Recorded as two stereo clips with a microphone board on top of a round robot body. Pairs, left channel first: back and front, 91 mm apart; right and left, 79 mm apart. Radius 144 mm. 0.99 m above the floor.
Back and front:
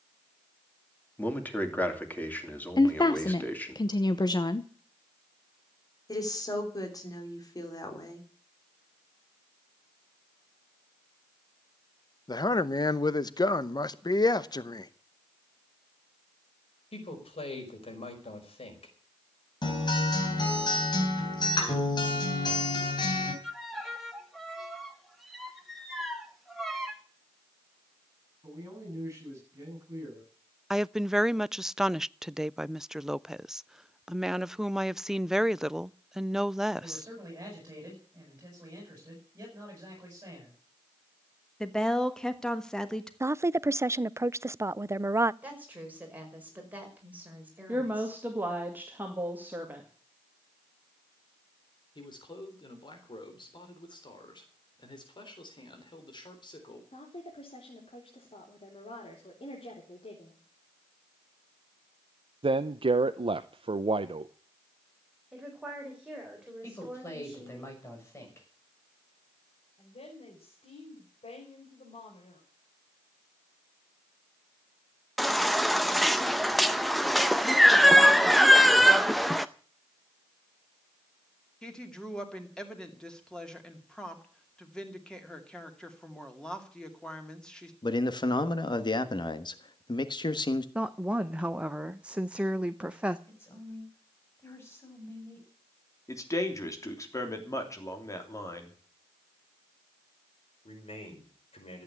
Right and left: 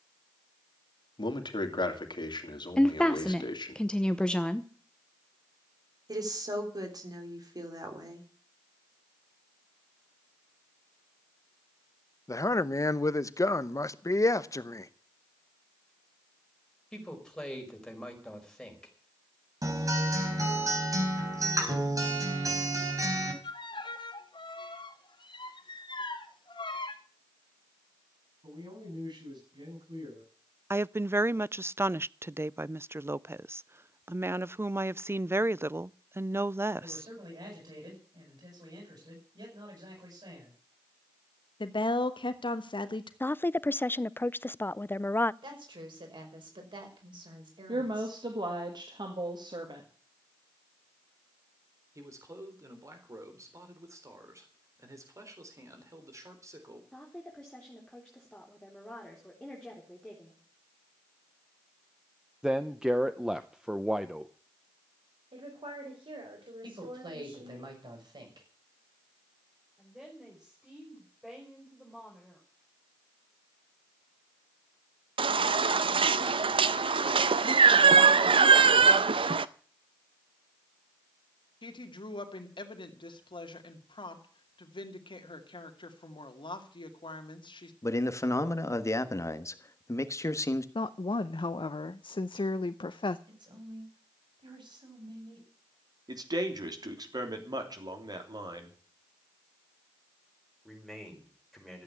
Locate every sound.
1.2 s a man speaking: 110° right, 2.5 m
2.8 s a woman speaking: 165° right, 1.0 m
6.1 s a woman speaking: 130° left, 3.5 m
12.3 s a man speaking: 135° right, 0.9 m
16.9 s a man speaking: 170° right, 4.5 m
19.6 s a guitar: 140° left, 4 m
23.4 s a violin: 90° right, 2.5 m
28.4 s a man speaking: 60° left, 9 m
30.7 s a woman speaking: 80° left, 0.5 m
36.8 s a man speaking: 65° left, 8 m
41.6 s a woman speaking: 95° right, 1.4 m
43.2 s a woman speaking: 40° right, 0.6 m
45.4 s a woman speaking: 75° left, 5.5 m
47.7 s a woman speaking: 70° left, 2 m
52.0 s a man speaking: 140° left, 3.5 m
56.9 s a woman speaking: 170° right, 4 m
62.4 s a man speaking: 10° left, 0.7 m
65.3 s a woman speaking: 80° left, 4 m
66.6 s a man speaking: 120° left, 7 m
69.8 s a woman speaking: straight behind, 4.5 m
75.2 s a baby crying: 90° left, 0.5 m
81.6 s a woman speaking: 100° right, 2.5 m
87.8 s a man speaking: 140° right, 1.4 m
90.8 s a woman speaking: 80° right, 0.7 m
93.3 s a woman speaking: 115° left, 6 m
96.1 s a man speaking: 125° left, 3.5 m
100.7 s a man speaking: straight behind, 5.5 m